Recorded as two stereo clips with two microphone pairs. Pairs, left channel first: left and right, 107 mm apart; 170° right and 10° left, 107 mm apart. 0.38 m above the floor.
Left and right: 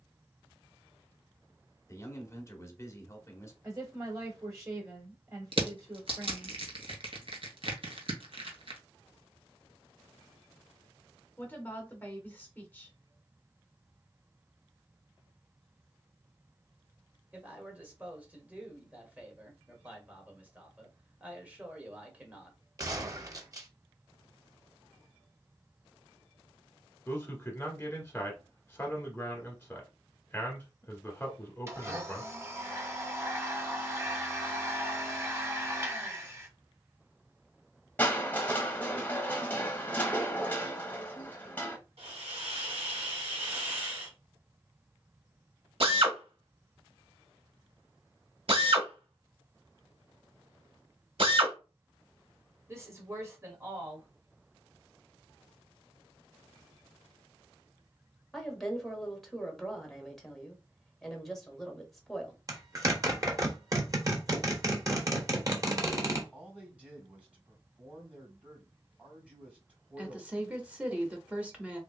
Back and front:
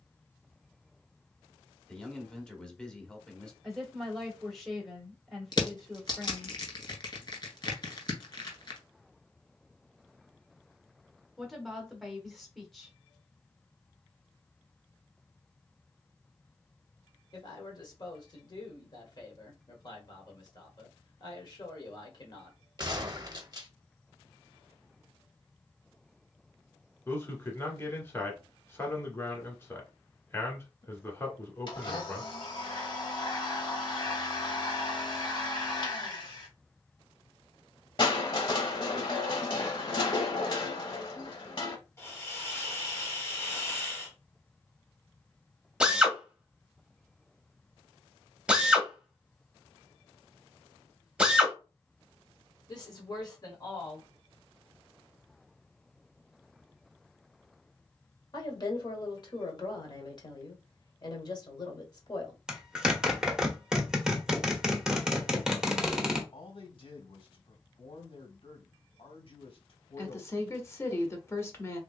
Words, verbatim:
The young inventor was busy helping Mister As if my life were shaven and fitted to a frame. What about the baby's speech? If I were disposed to do that favor, replied Baba Mustapha, I assure you I cannot. Those who could not get inside sat on the ground outside, and, as the hut was open in front, This is worse than all. I have been for a little tour abroad, I may tell you, and am just a little bit spoiled. All they did was to perform their very arduous toil. At the sacred city, the first man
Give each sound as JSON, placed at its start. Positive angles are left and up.
{"t": 1.9, "sound": "a man speaking", "azimuth_deg": 110, "distance_m": 1.1}
{"t": 3.6, "sound": "a woman speaking", "azimuth_deg": -85, "distance_m": 1.4}
{"t": 5.5, "sound": "crushing", "azimuth_deg": -125, "distance_m": 1.3}
{"t": 11.4, "sound": "a woman speaking", "azimuth_deg": 100, "distance_m": 1.3}
{"t": 17.3, "sound": "a man speaking", "azimuth_deg": -165, "distance_m": 1.4}
{"t": 22.8, "sound": "a gunshot", "azimuth_deg": -40, "distance_m": 0.7}
{"t": 27.1, "sound": "a man speaking", "azimuth_deg": 145, "distance_m": 1.5}
{"t": 31.7, "sound": "a blender", "azimuth_deg": -150, "distance_m": 1.2}
{"t": 38.0, "sound": "crushing", "azimuth_deg": 160, "distance_m": 0.9}
{"t": 42.0, "sound": "a hiss", "azimuth_deg": -110, "distance_m": 1.9}
{"t": 45.8, "sound": "a drill", "azimuth_deg": -70, "distance_m": 1.3}
{"t": 52.7, "sound": "a woman speaking", "azimuth_deg": -145, "distance_m": 1.3}
{"t": 58.3, "sound": "a woman speaking", "azimuth_deg": 170, "distance_m": 1.3}
{"t": 62.5, "sound": "a zipper", "azimuth_deg": -70, "distance_m": 1.0}
{"t": 66.3, "sound": "a man speaking", "azimuth_deg": -170, "distance_m": 2.5}
{"t": 70.0, "sound": "a woman speaking", "azimuth_deg": -155, "distance_m": 1.0}